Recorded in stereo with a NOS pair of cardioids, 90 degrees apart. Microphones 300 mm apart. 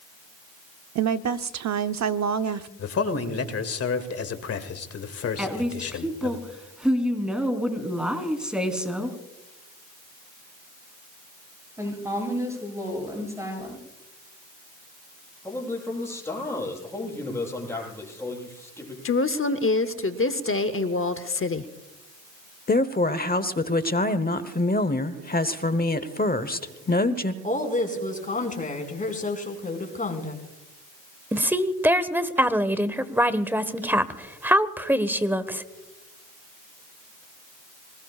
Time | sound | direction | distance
0.9 | a woman speaking | 65° right | 0.7 m
2.8 | a man speaking | 55° left | 2 m
5.4 | a woman speaking | 5° right | 3.5 m
11.8 | a woman speaking | 10° right | 8.5 m
15.4 | a man speaking | 10° left | 8 m
19.1 | a woman speaking | 45° left | 0.8 m
22.7 | a woman speaking | 30° left | 1.0 m
27.4 | a woman speaking | 25° left | 5 m
31.3 | a woman speaking | 5° right | 1.3 m